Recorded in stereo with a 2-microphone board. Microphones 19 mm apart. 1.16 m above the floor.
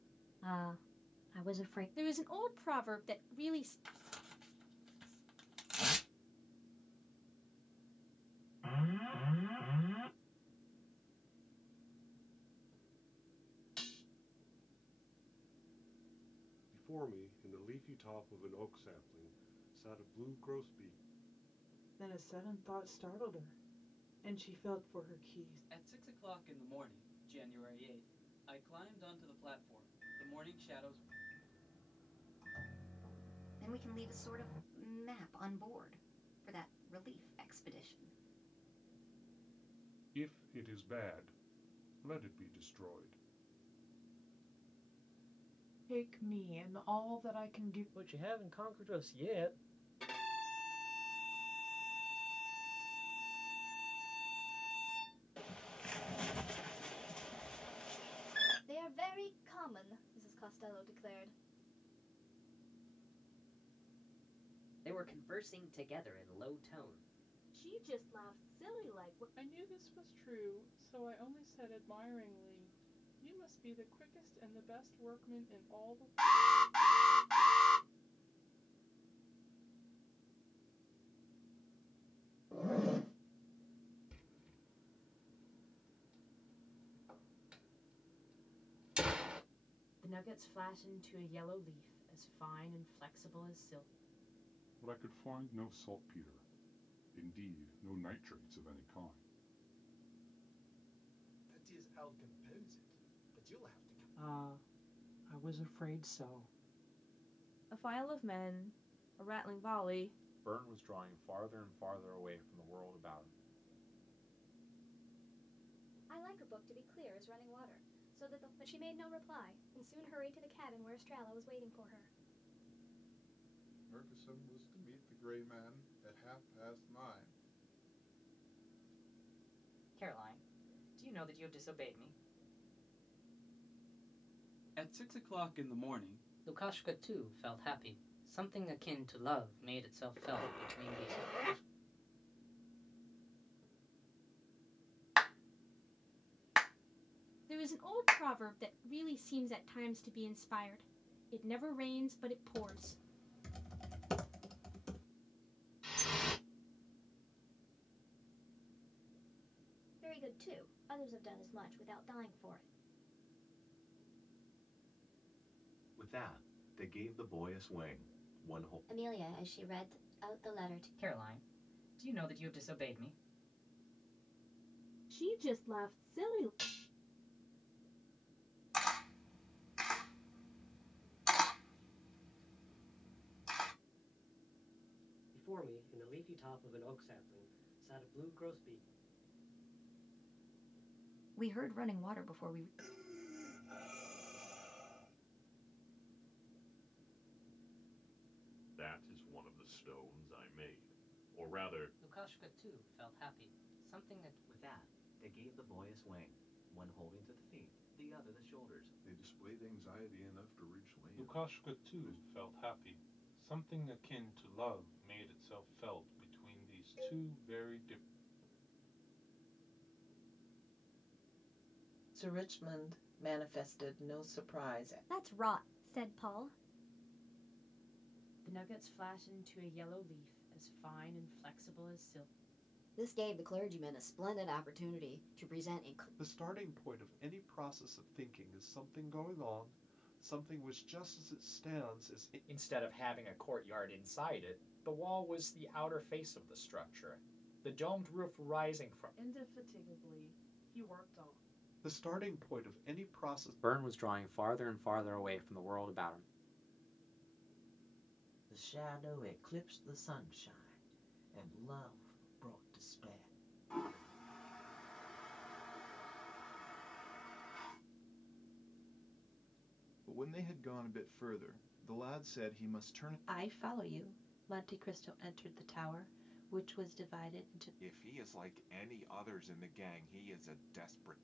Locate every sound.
0.4 s a woman speaking: 60° left (ahead or behind), 0.7 m; by 1.9 s 20° left (ahead or behind), 0.8 m
2.0 s a woman speaking: 20° left (ahead or behind), 0.5 m
3.9 s tearing paper: 20° right (ahead or behind), 0.7 m
8.6 s an alarm: 40° left (ahead or behind), 1.3 m
13.8 s dishes clattering: 25° left (ahead or behind), 0.6 m
16.7 s a man speaking: 25° left (ahead or behind), 0.9 m
22.0 s a woman speaking: 50° left (ahead or behind), 1.7 m
25.7 s a man speaking: 60° left (ahead or behind), 1.8 m
30.0 s a microwave: 30° left (ahead or behind), 1.1 m
33.6 s a woman speaking: 40° left (ahead or behind), 1.4 m
40.1 s a man speaking: 40° right (ahead or behind), 0.7 m
45.9 s a woman speaking: 5° right (ahead or behind), 1.1 m
48.0 s a man speaking: 85° right, 0.5 m
50.0 s a violin: 25° left (ahead or behind), 1.6 m
55.4 s a bird: 60° left (ahead or behind), 0.5 m
58.7 s a woman speaking: 75° left (ahead or behind), 1.0 m
64.8 s a man speaking: 55° left (ahead or behind), 1.2 m
67.5 s a woman speaking: 65° left (ahead or behind), 1.8 m
69.4 s a woman speaking: 15° left (ahead or behind), 1.7 m
76.2 s an alarm: 35° left (ahead or behind), 1.8 m
82.5 s a zipper: 10° right (ahead or behind), 0.8 m
84.1 s a door slam: 70° right (ahead or behind), 0.6 m
90.0 s a woman speaking: 70° left (ahead or behind), 1.4 m
94.8 s a man speaking: 20° left (ahead or behind), 0.6 m
101.5 s a man speaking: 40° left (ahead or behind), 1.8 m
104.2 s a woman speaking: 20° left (ahead or behind), 1.4 m
107.7 s a woman speaking: 55° left (ahead or behind), 0.5 m
110.5 s a man speaking: 70° right (ahead or behind), 0.7 m
116.1 s a woman speaking: 50° left (ahead or behind), 1.7 m
118.6 s a woman speaking: 10° left (ahead or behind), 0.8 m
123.9 s a man speaking: 60° left (ahead or behind), 1.4 m
130.0 s a man speaking: 35° left (ahead or behind), 1.5 m
134.8 s a man speaking: 40° left (ahead or behind), 0.9 m
136.5 s a man speaking: 10° left (ahead or behind), 0.9 m
140.2 s a zipper: 45° left (ahead or behind), 1.6 m
145.2 s a clap: 25° right (ahead or behind), 0.7 m
147.5 s a woman speaking: 45° left (ahead or behind), 0.7 m
152.6 s typing on a keyboard: 25° left (ahead or behind), 0.8 m
155.8 s dripping: 35° left (ahead or behind), 1.9 m
160.0 s a woman speaking: 35° left (ahead or behind), 1.2 m
166.0 s a man speaking: 50° left (ahead or behind), 1.5 m
168.9 s a woman speaking: 45° left (ahead or behind), 2.0 m
171.0 s a man speaking: 60° left (ahead or behind), 1.8 m
175.1 s a woman speaking: 10° left (ahead or behind), 1.3 m
176.6 s dishes clattering: 15° left (ahead or behind), 1.5 m
178.7 s a camera shutter: 30° left (ahead or behind), 1.2 m
185.3 s a man speaking: 40° left (ahead or behind), 1.6 m
191.4 s a woman speaking: 50° left (ahead or behind), 0.7 m
192.8 s breathing: 30° right (ahead or behind), 0.7 m
198.8 s a man speaking: 85° left, 0.9 m
202.0 s a man speaking: 20° left (ahead or behind), 1.7 m
204.5 s a man speaking: 65° left (ahead or behind), 1.8 m
209.0 s a man speaking: 60° left (ahead or behind), 1.2 m
211.2 s a man speaking: 60° left (ahead or behind), 1.5 m
217.0 s a cowbell: 60° left (ahead or behind), 2 m
222.2 s a woman speaking: 45° left (ahead or behind), 1.4 m
225.1 s a woman speaking: 30° left (ahead or behind), 0.5 m
228.4 s a woman speaking: 75° left (ahead or behind), 1.4 m
233.0 s a woman speaking: 5° right (ahead or behind), 0.7 m
236.2 s a man speaking: 45° right (ahead or behind), 0.7 m
242.5 s a man speaking: 65° left (ahead or behind), 0.9 m
249.2 s a woman speaking: 50° left (ahead or behind), 1.2 m
251.8 s a man speaking: 25° right (ahead or behind), 0.7 m
253.6 s a man speaking: 15° left (ahead or behind), 0.5 m
258.5 s a woman speaking: 15° left (ahead or behind), 1.0 m
263.7 s a toilet flushing: 55° left (ahead or behind), 0.9 m
270.1 s a man speaking: 55° left (ahead or behind), 0.6 m
273.3 s a woman speaking: 30° left (ahead or behind), 0.8 m
277.8 s a man speaking: 25° left (ahead or behind), 0.6 m